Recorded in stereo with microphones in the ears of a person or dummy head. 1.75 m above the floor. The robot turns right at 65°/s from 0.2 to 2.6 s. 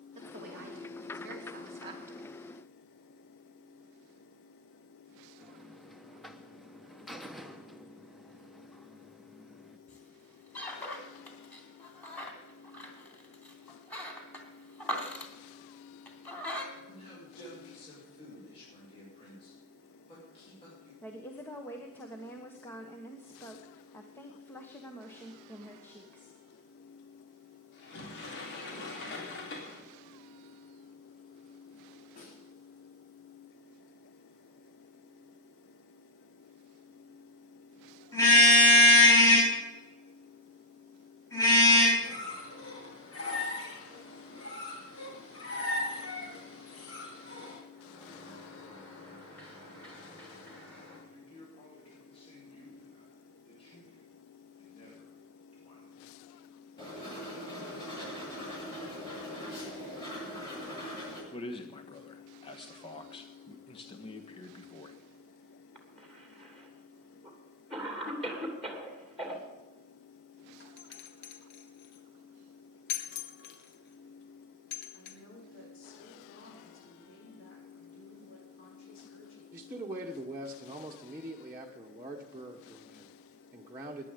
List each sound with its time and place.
0.1 s a woman speaking: 140° right, 3.5 m; by 2.4 s straight ahead, 3.5 m
5.4 s a buzzer: 5° right (ahead or behind), 1.1 m
9.9 s a squeak: 10° left (ahead or behind), 3 m
16.8 s a man speaking: 35° left (ahead or behind), 6.5 m
21.0 s a woman speaking: 10° left (ahead or behind), 1.2 m
27.7 s a sliding door: 70° left (ahead or behind), 3.5 m
32.2 s a snare drum: 45° left (ahead or behind), 3.5 m
38.1 s a car horn: 20° left (ahead or behind), 7 m
42.0 s a squeak: 80° left, 8.5 m
47.7 s a sliding door: 5° left (ahead or behind), 8 m
51.1 s a man speaking: 30° left (ahead or behind), 8 m
56.8 s writing: 25° left (ahead or behind), 7.5 m
61.3 s a man speaking: 25° left (ahead or behind), 1.4 m
65.8 s a cough: 5° left (ahead or behind), 3 m
70.6 s a doorbell: 65° left (ahead or behind), 2.5 m
74.9 s a woman speaking: 70° left (ahead or behind), 7 m
79.5 s a man speaking: 15° right (ahead or behind), 1.3 m